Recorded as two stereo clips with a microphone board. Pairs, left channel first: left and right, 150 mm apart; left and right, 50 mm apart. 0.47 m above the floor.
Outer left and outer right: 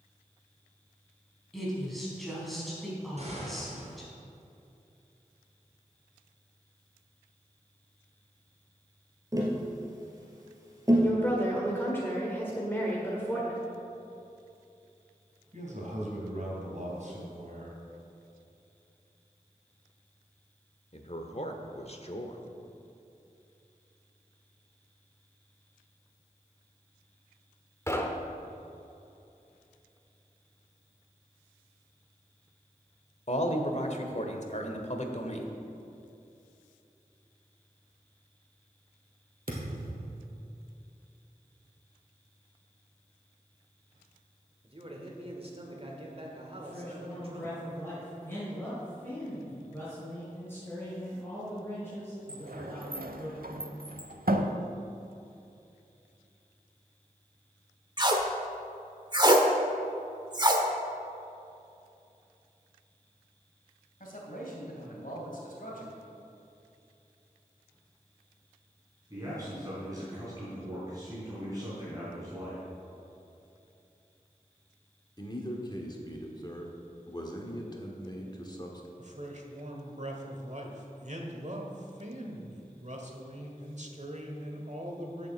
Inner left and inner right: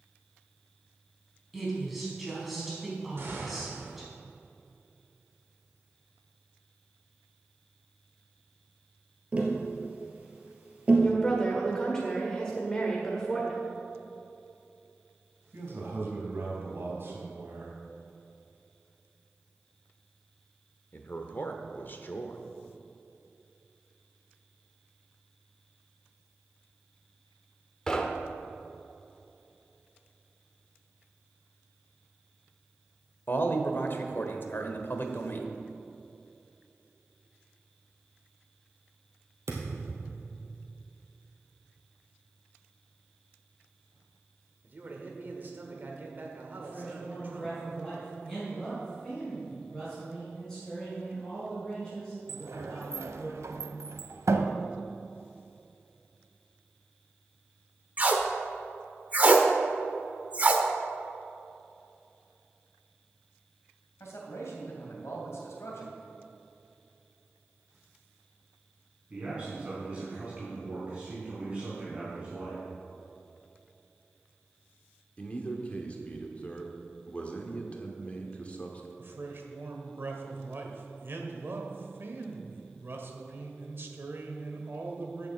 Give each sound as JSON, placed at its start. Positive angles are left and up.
{"t": 1.5, "sound": "a woman speaking", "side_deg": 0, "distance_m": 4.0}
{"t": 3.2, "sound": "an explosion", "side_deg": -50, "distance_m": 4.0}
{"t": 9.3, "sound": "tapping", "side_deg": -25, "distance_m": 2.5}
{"t": 11.0, "sound": "a woman speaking", "side_deg": 15, "distance_m": 1.5}
{"t": 15.5, "sound": "a man speaking", "side_deg": -55, "distance_m": 3.0}
{"t": 20.9, "sound": "a man speaking", "side_deg": 45, "distance_m": 1.1}
{"t": 27.9, "sound": "knocking", "side_deg": 15, "distance_m": 0.9}
{"t": 33.3, "sound": "a man speaking", "side_deg": 50, "distance_m": 1.3}
{"t": 39.5, "sound": "a thud", "side_deg": -80, "distance_m": 2.0}
{"t": 44.6, "sound": "a man speaking", "side_deg": -40, "distance_m": 1.8}
{"t": 46.6, "sound": "a man speaking", "side_deg": 15, "distance_m": 4.5}
{"t": 52.3, "sound": "a sliding door", "side_deg": -80, "distance_m": 0.7}
{"t": 58.0, "sound": "tape being pulled", "side_deg": -30, "distance_m": 1.0}
{"t": 64.0, "sound": "a man speaking", "side_deg": 70, "distance_m": 3.0}
{"t": 69.1, "sound": "a man speaking", "side_deg": -25, "distance_m": 4.0}
{"t": 75.2, "sound": "a man speaking", "side_deg": 30, "distance_m": 1.4}
{"t": 79.0, "sound": "a man speaking", "side_deg": -50, "distance_m": 1.5}